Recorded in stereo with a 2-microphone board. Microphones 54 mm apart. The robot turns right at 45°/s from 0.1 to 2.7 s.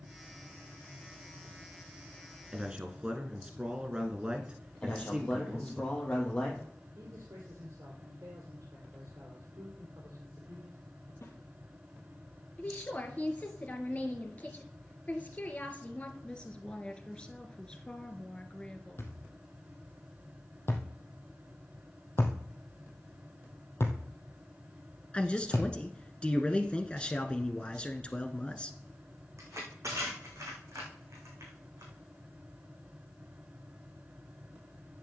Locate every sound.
2.5 s a man speaking: 15° right (ahead or behind), 1.4 m; by 5.8 s 20° right (ahead or behind), 1.4 m
4.8 s a man speaking: 20° left (ahead or behind), 4 m
7.0 s a man speaking: 60° right (ahead or behind), 4 m
11.2 s a snare drum: 55° left (ahead or behind), 3 m
12.6 s a woman speaking: 30° left (ahead or behind), 2 m
16.2 s a woman speaking: 15° left (ahead or behind), 1.5 m
19.0 s a thud: 50° left (ahead or behind), 2 m
25.1 s a man speaking: 20° left (ahead or behind), 1.2 m
29.4 s crushing: 65° right (ahead or behind), 4.5 m